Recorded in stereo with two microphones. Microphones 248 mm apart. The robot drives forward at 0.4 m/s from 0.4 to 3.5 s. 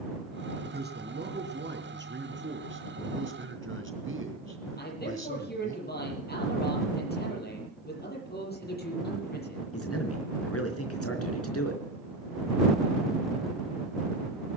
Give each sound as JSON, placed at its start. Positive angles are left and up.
{"t": 0.6, "sound": "a man speaking", "side_deg": -40, "distance_m": 4.0}
{"t": 4.8, "sound": "a man speaking", "side_deg": 40, "distance_m": 8.5}
{"t": 9.7, "sound": "a man speaking", "side_deg": 70, "distance_m": 3.5}